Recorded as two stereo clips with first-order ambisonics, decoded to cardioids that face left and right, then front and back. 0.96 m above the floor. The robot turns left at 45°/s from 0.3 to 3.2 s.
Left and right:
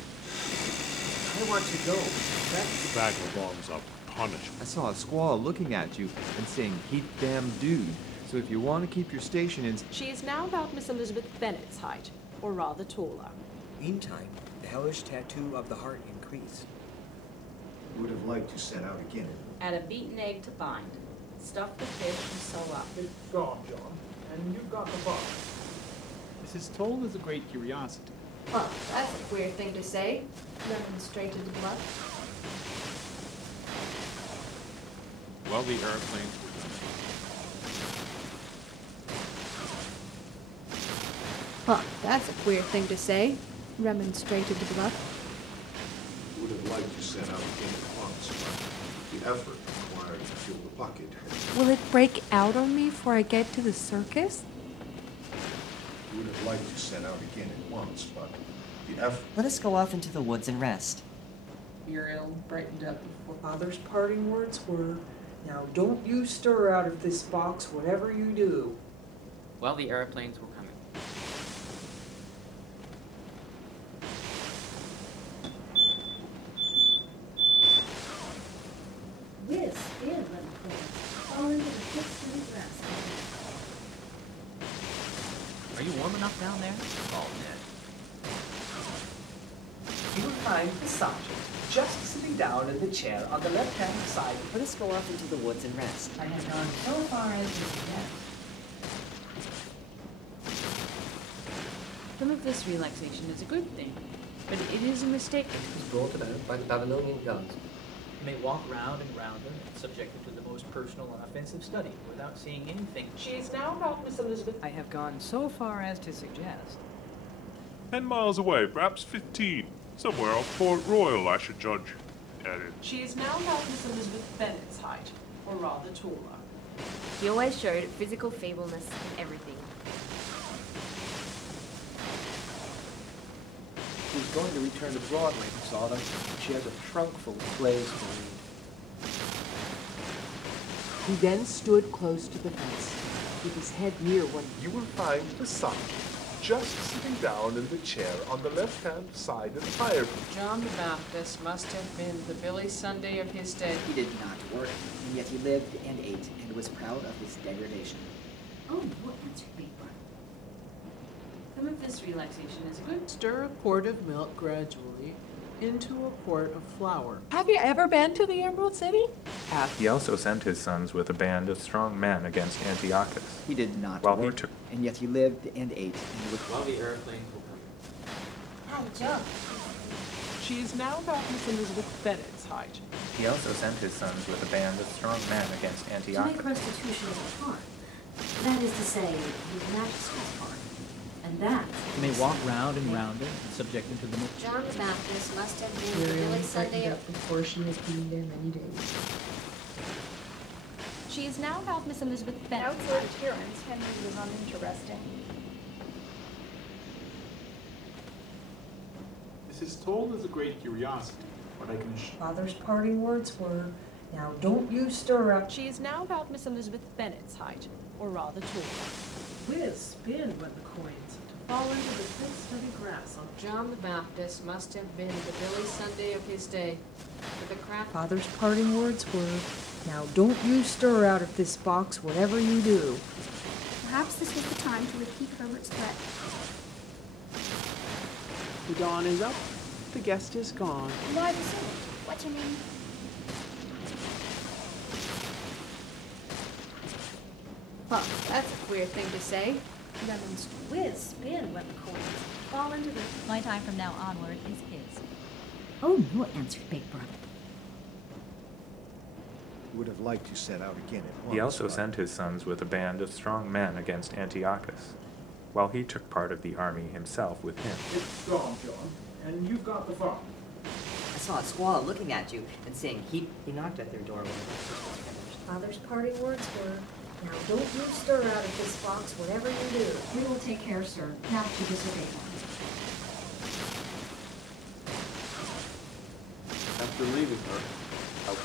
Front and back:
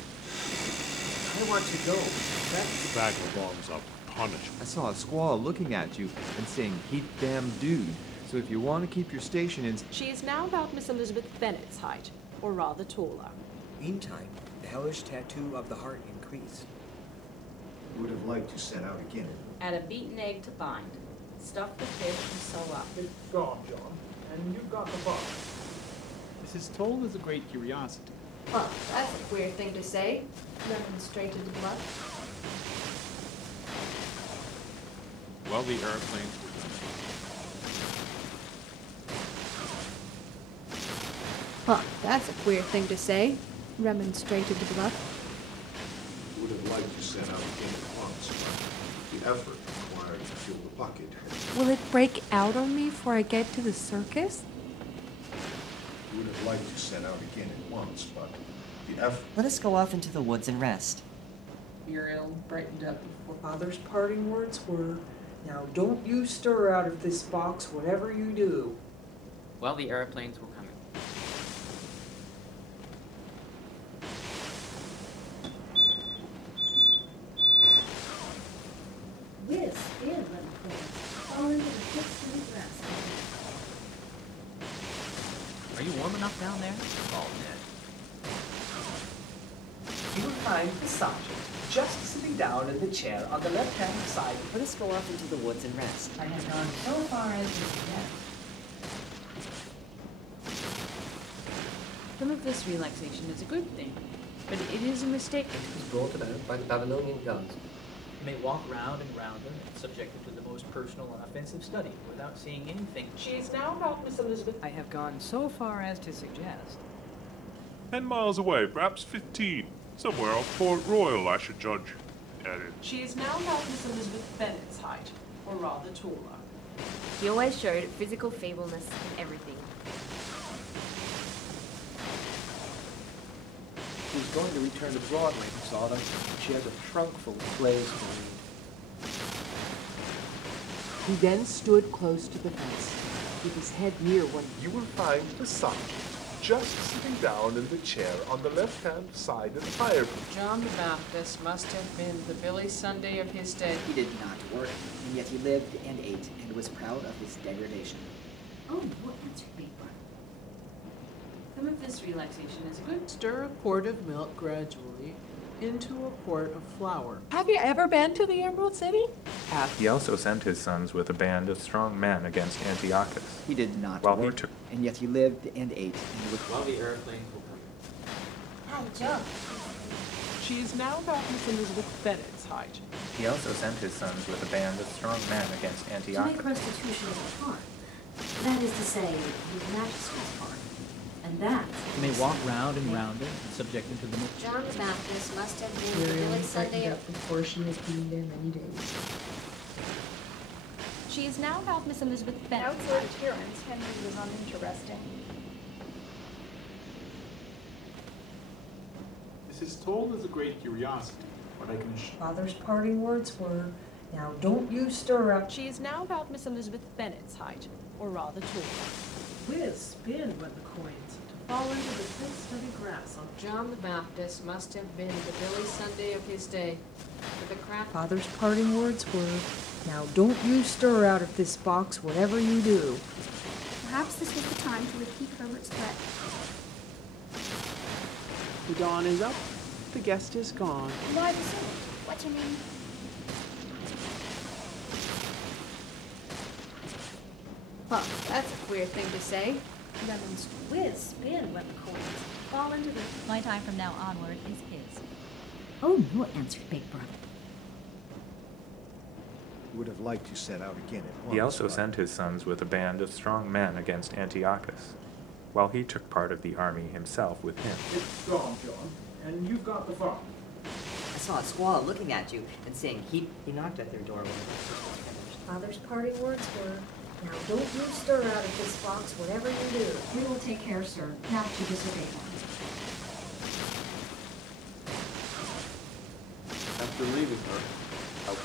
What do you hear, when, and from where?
1.3 s a man speaking: 20° left, 3.5 m; by 2.8 s 50° right, 3.5 m
2.9 s a man speaking: 45° left, 0.7 m; by 4.5 s 35° left, 0.7 m
4.6 s a woman speaking: 105° right, 0.5 m
9.9 s a woman speaking: straight behind, 0.9 m
13.8 s a man speaking: 80° left, 1.3 m
17.9 s a man speaking: 85° right, 6.5 m
19.6 s a woman speaking: 65° right, 4 m
23.0 s a man speaking: 130° right, 3.5 m
26.4 s a man speaking: 5° right, 1.3 m
28.5 s a woman speaking: 35° right, 4 m
35.5 s a man speaking: 60° right, 0.8 m
41.7 s a woman speaking: 130° right, 0.6 m
46.4 s a man speaking: 20° right, 3 m
51.5 s a woman speaking: 75° left, 0.6 m
56.1 s a man speaking: 30° right, 6 m
59.4 s a man speaking: 155° left, 1.0 m
61.8 s a woman speaking: 115° right, 6 m
63.4 s a woman speaking: 70° right, 4 m
69.6 s a man speaking: 65° right, 1.3 m
75.4 s a fire alarm: 110° right, 2.5 m
79.4 s a woman speaking: 135° right, 9 m
85.8 s a man speaking: 55° right, 1.1 m
90.1 s a man speaking: 95° right, 5.5 m
94.5 s a man speaking: 30° left, 1.9 m
96.2 s a man speaking: 130° right, 7 m
102.2 s a woman speaking: 75° right, 1.3 m
105.5 s a man speaking: 105° right, 3 m
108.2 s a man speaking: 55° right, 3 m
113.2 s a woman speaking: 5° right, 4 m
114.6 s a man speaking: 35° left, 1.0 m
117.9 s a man speaking: 120° left, 0.7 m
122.8 s a woman speaking: 85° right, 8 m
127.2 s a woman speaking: 125° right, 1.0 m
134.1 s a man speaking: 15° left, 1.6 m
141.1 s a woman speaking: 160° left, 0.7 m
144.6 s a man speaking: 160° right, 1.3 m
150.3 s a woman speaking: 155° right, 1.7 m
153.9 s a man speaking: 135° right, 1.8 m
158.7 s a woman speaking: 100° right, 8.5 m
161.6 s a woman speaking: 115° right, 6 m
163.1 s a woman speaking: 65° left, 2 m
167.3 s a woman speaking: 50° left, 0.7 m
169.8 s a man speaking: 30° left, 0.9 m
173.5 s a man speaking: straight behind, 0.7 m
176.5 s a man speaking: 125° right, 3 m
178.7 s a woman speaking: 130° right, 6 m
180.4 s a woman speaking: 10° left, 1.1 m
183.2 s a man speaking: 95° right, 1.4 m
186.1 s a woman speaking: 105° right, 9.5 m
192.0 s a man speaking: 50° left, 0.7 m
194.4 s a woman speaking: 60° right, 3 m
195.9 s a woman speaking: 60° right, 3.5 m
201.1 s a woman speaking: 165° right, 1.4 m
202.5 s a woman speaking: 30° right, 4 m
209.5 s a man speaking: 30° right, 6 m
212.2 s a woman speaking: 65° right, 6.5 m
215.5 s a woman speaking: 70° right, 0.9 m
219.4 s a woman speaking: 85° right, 6 m
223.4 s a woman speaking: 50° right, 3.5 m
227.9 s a woman speaking: 10° left, 0.8 m
233.8 s a woman speaking: 60° left, 2 m
238.7 s a woman speaking: 165° left, 0.8 m
241.1 s a woman speaking: 10° left, 2.5 m
247.9 s a woman speaking: 55° right, 1.8 m
250.6 s a woman speaking: 5° right, 3 m
253.3 s a woman speaking: 150° left, 0.9 m
255.8 s a woman speaking: straight ahead, 0.8 m
259.7 s a man speaking: 80° right, 0.7 m
261.3 s a man speaking: 165° right, 0.9 m
267.9 s a man speaking: 110° right, 9.5 m
271.1 s a woman speaking: straight ahead, 2.5 m
273.5 s a man speaking: 20° right, 3 m
275.5 s a woman speaking: 105° right, 4 m
280.1 s a woman speaking: 135° right, 7.5 m
286.8 s a man speaking: 35° left, 2.5 m